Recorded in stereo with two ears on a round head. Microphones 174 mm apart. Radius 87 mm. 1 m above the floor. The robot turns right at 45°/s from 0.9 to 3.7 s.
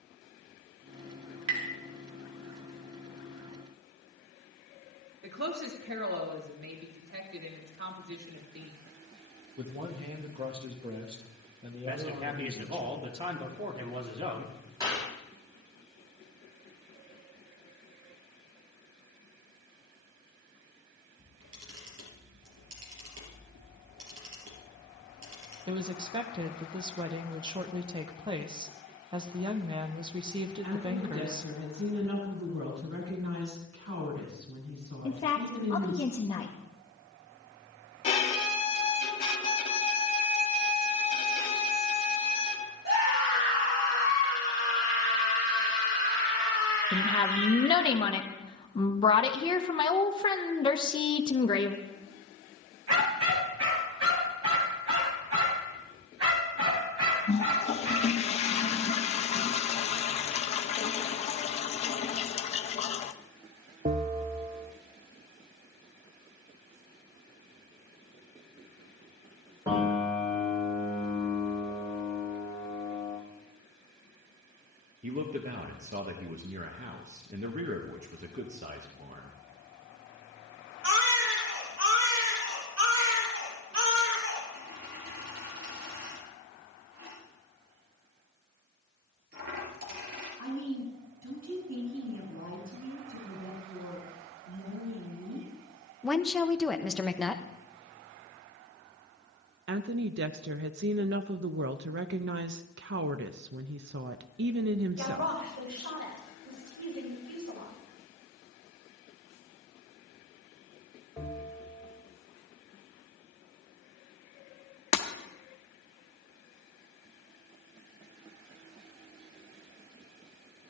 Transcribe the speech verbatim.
The closest parallelism may be detected in its composition of theme. With one hand across his breast, and the Best other and happiest of all, the time before him was his own. It was expected that this wedding would shortly take place, as the young man was received at the banker's. Anthony had seen enough of the world to recognize cowardice when he saw it. In fact, I'll begin tonight. Didn't have no name on it. Brought it here from my old friend Darcy to engrave. He looked about and saw that he was near a house, in the rear of which was a good-sized barn. I mean, don't you think he may have lied to you to prevent your marrying me? When shall we do it, Mister McNutt? Anthony Dexter had seen enough of the world to recognize cowardice when he saw it, even in himself. That rock has been shot at. This is in the fuselage.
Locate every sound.
1.5 s tapping: 70° right (ahead or behind), 2.5 m; by 1.6 s 80° right, 2.5 m
5.2 s a woman speaking: 55° right (ahead or behind), 2.5 m
9.6 s a man speaking: 30° right (ahead or behind), 1.6 m
11.9 s a man speaking: 30° right (ahead or behind), 1.6 m
14.8 s a clap: 20° right (ahead or behind), 5 m
21.2 s a camera shutter: 70° right (ahead or behind), 4 m
25.7 s a woman speaking: 25° right (ahead or behind), 0.8 m
30.6 s a woman speaking: 75° right (ahead or behind), 8 m
35.0 s a woman speaking: 30° left (ahead or behind), 1.1 m
38.0 s a violin: 35° left (ahead or behind), 1.6 m
42.9 s a scream: 55° right (ahead or behind), 6.5 m
46.9 s a woman speaking: 25° left (ahead or behind), 0.9 m
52.9 s a dog barking: 85° right, 5.5 m
57.3 s a toilet flushing: 35° left (ahead or behind), 0.7 m
63.9 s a bell: 35° right (ahead or behind), 0.5 m
69.7 s a piano: 20° right (ahead or behind), 4 m
75.0 s a man speaking: 40° right (ahead or behind), 1.0 m
80.8 s a baby crying: 75° right (ahead or behind), 4 m
84.5 s a dropped coin: 55° right (ahead or behind), 4 m
90.4 s a woman speaking: 80° right, 7 m
96.0 s a woman speaking: centre (ahead or behind), 0.8 m
99.7 s a woman speaking: 60° right (ahead or behind), 0.5 m
105.0 s a woman speaking: 75° right (ahead or behind), 6 m
111.2 s a bell: 5° right (ahead or behind), 2.5 m
114.9 s breaking glass: 35° left (ahead or behind), 1.0 m